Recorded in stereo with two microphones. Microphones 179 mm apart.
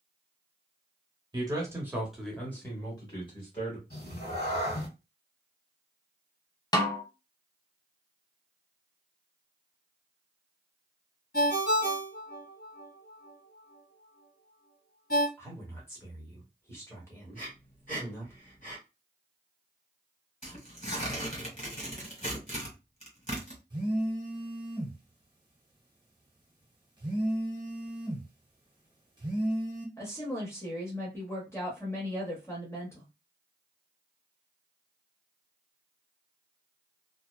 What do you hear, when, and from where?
1.3 s a man speaking: 25° right (ahead or behind), 1.0 m; by 3.8 s 35° left (ahead or behind), 1.2 m
3.9 s a cat meowing: 60° left (ahead or behind), 1.4 m
6.7 s a snare drum: 20° left (ahead or behind), 0.6 m
11.3 s a ringtone: 65° left (ahead or behind), 1.5 m
15.4 s a woman speaking: 15° left (ahead or behind), 1.2 m
17.3 s breathing: 50° left (ahead or behind), 1.8 m
20.4 s tearing paper: 45° left (ahead or behind), 1.6 m
23.7 s a phone buzzing: 25° right (ahead or behind), 1.1 m
30.0 s a woman speaking: 15° left (ahead or behind), 0.9 m